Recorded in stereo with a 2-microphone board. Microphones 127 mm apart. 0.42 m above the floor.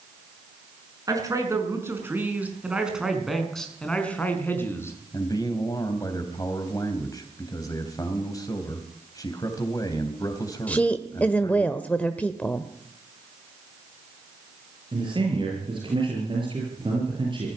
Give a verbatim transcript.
I've tried the roots of trees, and I've tried banks, and I've tried hedges. And being alarmed by their power of language, because they had found no silver, she crept away in breathless hurry. She is in Wales with her people. In the same year, he was commissioned minister plenipotentiary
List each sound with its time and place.
1.1 s a man speaking: 30° right (ahead or behind), 6 m; by 5.0 s 20° left (ahead or behind), 5.5 m
5.1 s a man speaking: 30° left (ahead or behind), 3 m
10.7 s a woman speaking: 10° left (ahead or behind), 1.1 m
14.9 s a man speaking: 40° right (ahead or behind), 6.5 m